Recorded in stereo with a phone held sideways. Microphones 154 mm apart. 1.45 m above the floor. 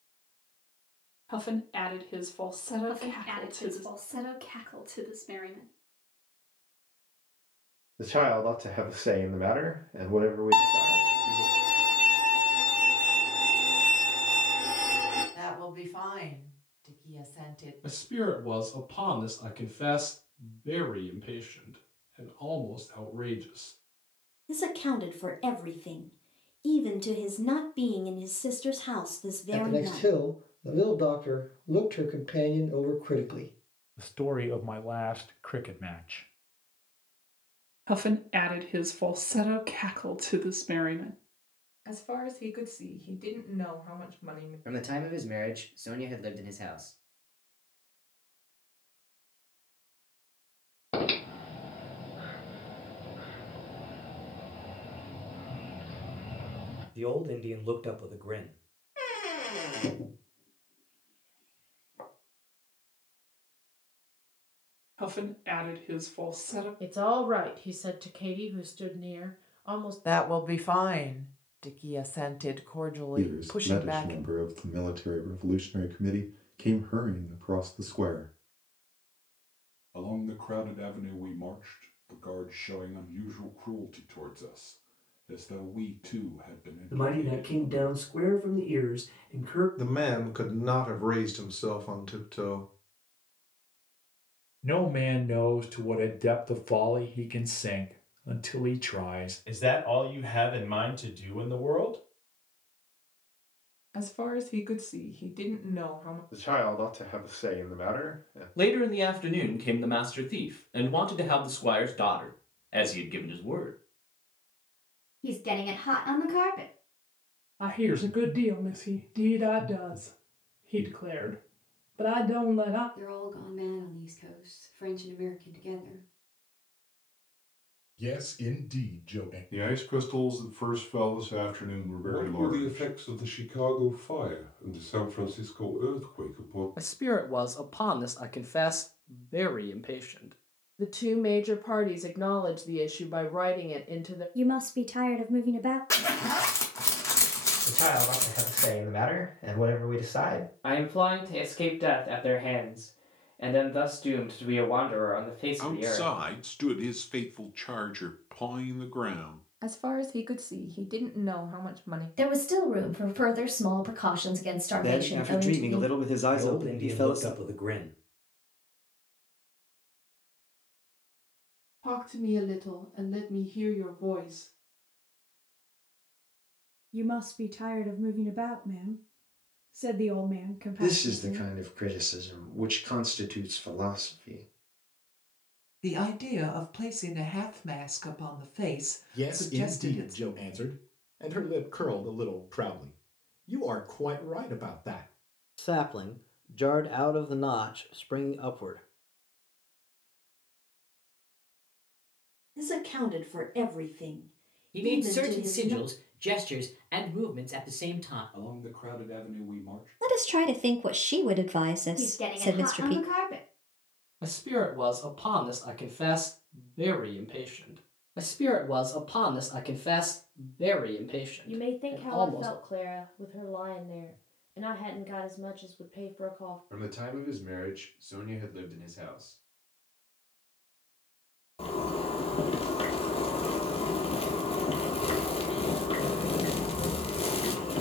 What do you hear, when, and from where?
1.3 s a woman speaking: 30° left (ahead or behind), 1.2 m
2.9 s a woman speaking: 70° right (ahead or behind), 1.2 m
8.0 s a man speaking: 65° right (ahead or behind), 0.7 m
10.5 s a violin: 70° right (ahead or behind), 2.5 m
15.3 s a woman speaking: 50° left (ahead or behind), 2.5 m
17.8 s a man speaking: 45° left (ahead or behind), 3 m
24.5 s a woman speaking: 35° left (ahead or behind), 1.1 m
29.5 s a man speaking: 75° left (ahead or behind), 1.3 m
34.0 s a man speaking: 10° left (ahead or behind), 0.6 m
37.9 s a woman speaking: 70° right (ahead or behind), 0.7 m
41.9 s a woman speaking: 70° left (ahead or behind), 2.0 m
44.6 s a man speaking: 80° right, 1.0 m
50.9 s breathing: 45° left (ahead or behind), 1.8 m
57.0 s a man speaking: 40° right (ahead or behind), 1.0 m
59.0 s a squeak: 60° left (ahead or behind), 0.7 m
65.0 s a woman speaking: 80° right, 1.4 m
66.8 s a woman speaking: 35° right (ahead or behind), 1.0 m
70.0 s a woman speaking: 10° left (ahead or behind), 0.6 m
73.2 s a man speaking: 65° right (ahead or behind), 0.7 m
79.9 s a man speaking: 80° left, 1.5 m
86.9 s a man speaking: 60° left (ahead or behind), 2.5 m
89.8 s a man speaking: 5° left (ahead or behind), 0.9 m
94.6 s a man speaking: 70° left (ahead or behind), 1.0 m
99.5 s a man speaking: 50° left (ahead or behind), 2.5 m
103.9 s a woman speaking: 50° left (ahead or behind), 1.0 m
106.3 s a man speaking: 45° left (ahead or behind), 1.0 m
108.6 s a man speaking: 85° left, 1.3 m
115.2 s a woman speaking: 80° left, 1.2 m
117.6 s a woman speaking: 60° right (ahead or behind), 1.1 m
123.0 s a woman speaking: 70° left (ahead or behind), 2.5 m
128.0 s a man speaking: 55° left (ahead or behind), 2.5 m
129.5 s a man speaking: 35° left (ahead or behind), 1.8 m
132.0 s a man speaking: 70° left (ahead or behind), 2.5 m
136.8 s a man speaking: 20° left (ahead or behind), 0.5 m
140.8 s a woman speaking: 20° left (ahead or behind), 0.5 m
144.3 s a woman speaking: 60° right (ahead or behind), 0.7 m
145.9 s a zipper: 20° left (ahead or behind), 0.9 m
147.7 s a man speaking: 55° left (ahead or behind), 2.5 m
150.6 s a man speaking: 40° left (ahead or behind), 1.0 m
155.6 s a man speaking: 5° left (ahead or behind), 0.7 m
159.6 s a woman speaking: 25° right (ahead or behind), 0.6 m
162.2 s a woman speaking: 70° right (ahead or behind), 1.3 m
164.8 s a man speaking: 45° left (ahead or behind), 0.8 m
166.3 s a man speaking: 85° right, 1.4 m
171.8 s a woman speaking: 55° left (ahead or behind), 1.5 m
176.9 s a woman speaking: 85° right, 0.6 m
180.8 s a man speaking: 70° right (ahead or behind), 1.1 m
185.8 s a woman speaking: 85° left, 1.4 m
189.1 s a man speaking: 25° left (ahead or behind), 1.1 m
195.6 s a man speaking: 35° left (ahead or behind), 0.6 m
202.6 s a woman speaking: 65° right (ahead or behind), 1.6 m
204.7 s a man speaking: 80° right, 1.1 m
208.3 s a man speaking: 50° left (ahead or behind), 1.7 m
210.0 s a woman speaking: 50° right (ahead or behind), 0.6 m
212.0 s a woman speaking: 45° left (ahead or behind), 1.1 m
214.2 s a man speaking: 40° right (ahead or behind), 1.3 m
218.2 s a man speaking: 35° left (ahead or behind), 2.0 m
221.5 s a woman speaking: 50° left (ahead or behind), 0.6 m
226.7 s a man speaking: 80° right, 1.6 m
231.6 s a zipper: 40° left (ahead or behind), 0.8 m